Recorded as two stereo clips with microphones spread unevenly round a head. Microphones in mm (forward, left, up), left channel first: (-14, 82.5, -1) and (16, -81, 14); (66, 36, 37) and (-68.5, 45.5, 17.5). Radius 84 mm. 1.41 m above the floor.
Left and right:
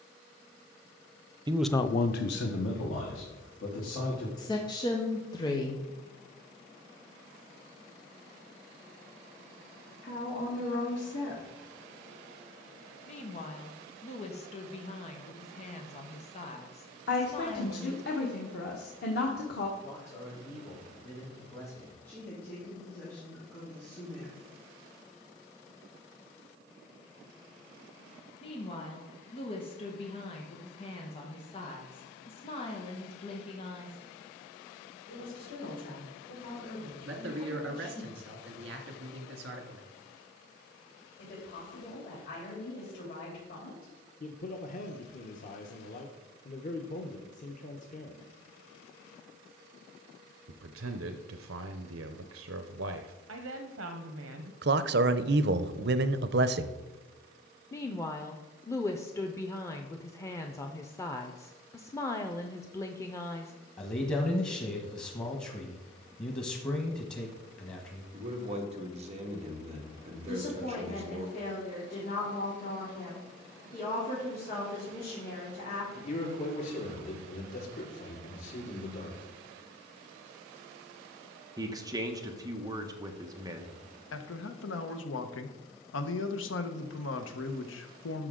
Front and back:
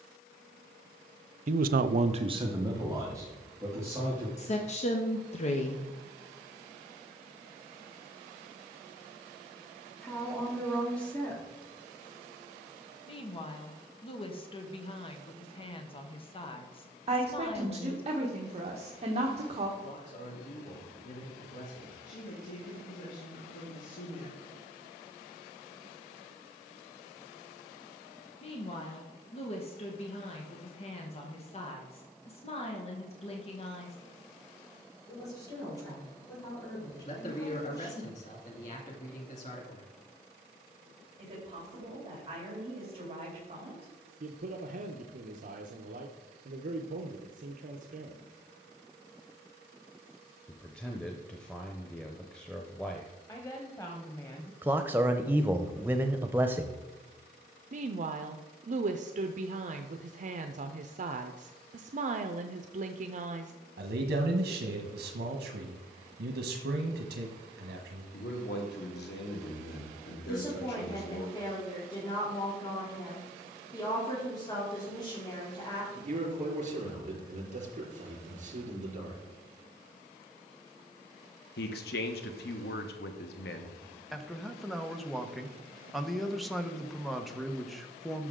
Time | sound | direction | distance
1.5 | a man speaking | 145° right | 0.6 m
4.4 | a woman speaking | 35° left | 0.9 m
10.0 | a woman speaking | 75° left | 3 m
13.1 | a woman speaking | 50° left | 1.2 m
17.1 | a woman speaking | 130° left | 1.3 m
19.8 | a man speaking | 25° left | 3.5 m
22.1 | a woman speaking | 20° left | 2.5 m
28.4 | a woman speaking | 40° left | 1.4 m
35.1 | a woman speaking | 65° left | 5 m
37.0 | a man speaking | 55° right | 2 m
41.2 | a woman speaking | 130° left | 3.5 m
44.2 | a man speaking | 150° left | 0.8 m
50.5 | a man speaking | 90° right | 0.6 m
53.3 | a woman speaking | 80° right | 0.8 m
54.6 | a man speaking | 105° right | 0.6 m
57.7 | a woman speaking | 170° left | 0.6 m
63.8 | a man speaking | 170° left | 1.1 m
68.1 | a man speaking | 25° right | 1.7 m
70.3 | a woman speaking | 55° left | 3 m
75.9 | a man speaking | 140° left | 4.5 m
81.6 | a man speaking | 10° right | 1.1 m
84.1 | a man speaking | 85° left | 1.1 m